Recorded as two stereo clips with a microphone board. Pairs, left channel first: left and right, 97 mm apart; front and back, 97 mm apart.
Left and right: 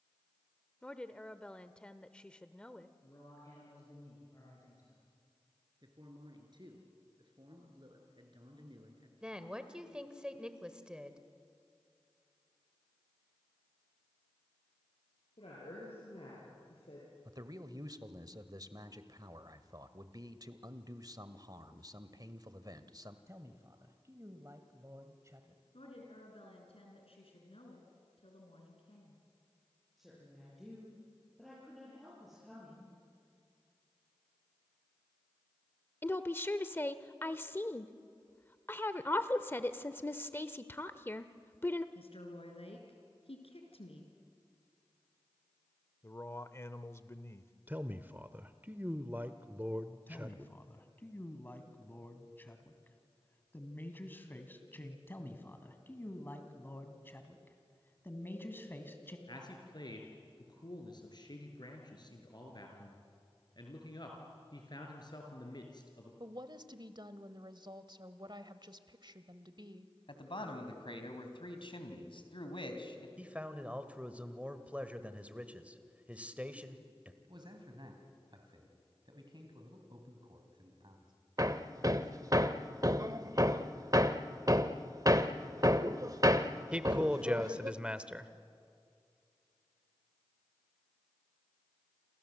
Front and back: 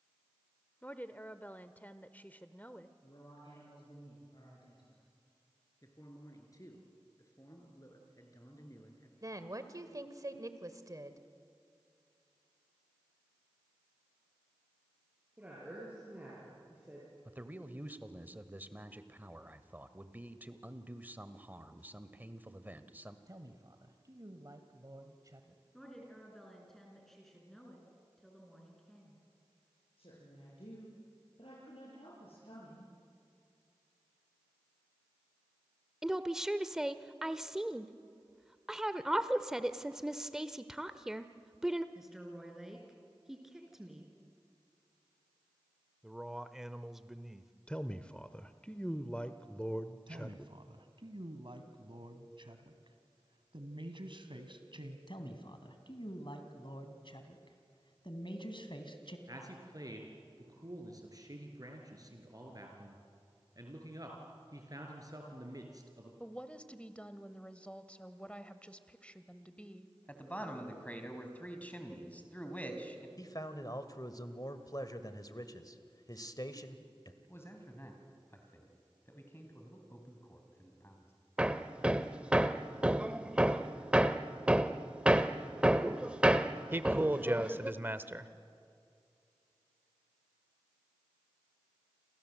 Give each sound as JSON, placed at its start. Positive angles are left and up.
{"t": 0.8, "sound": "a woman speaking", "azimuth_deg": 30, "distance_m": 1.0}
{"t": 3.0, "sound": "a man speaking", "azimuth_deg": 35, "distance_m": 6.5}
{"t": 5.8, "sound": "a man speaking", "azimuth_deg": -50, "distance_m": 4.5}
{"t": 9.2, "sound": "a woman speaking", "azimuth_deg": -165, "distance_m": 1.7}
{"t": 15.4, "sound": "a woman speaking", "azimuth_deg": 105, "distance_m": 7.0}
{"t": 17.2, "sound": "a man speaking", "azimuth_deg": -115, "distance_m": 1.3}
{"t": 23.3, "sound": "a man speaking", "azimuth_deg": -140, "distance_m": 1.6}
{"t": 25.7, "sound": "a woman speaking", "azimuth_deg": 85, "distance_m": 5.0}
{"t": 30.0, "sound": "a woman speaking", "azimuth_deg": 0, "distance_m": 7.5}
{"t": 36.0, "sound": "a woman speaking", "azimuth_deg": 105, "distance_m": 0.9}
{"t": 42.0, "sound": "a woman speaking", "azimuth_deg": 95, "distance_m": 4.0}
{"t": 46.0, "sound": "a man speaking", "azimuth_deg": 100, "distance_m": 0.9}
{"t": 47.7, "sound": "a man speaking", "azimuth_deg": -60, "distance_m": 0.9}
{"t": 50.1, "sound": "a man speaking", "azimuth_deg": 160, "distance_m": 2.5}
{"t": 55.1, "sound": "a man speaking", "azimuth_deg": 25, "distance_m": 3.0}
{"t": 59.3, "sound": "a man speaking", "azimuth_deg": 130, "distance_m": 5.0}
{"t": 66.2, "sound": "a woman speaking", "azimuth_deg": -75, "distance_m": 1.4}
{"t": 70.1, "sound": "a man speaking", "azimuth_deg": 75, "distance_m": 3.5}
{"t": 73.2, "sound": "a man speaking", "azimuth_deg": -20, "distance_m": 1.7}
{"t": 77.2, "sound": "a man speaking", "azimuth_deg": -60, "distance_m": 3.0}
{"t": 81.4, "sound": "hammering", "azimuth_deg": -110, "distance_m": 0.9}
{"t": 86.7, "sound": "a man speaking", "azimuth_deg": -150, "distance_m": 1.0}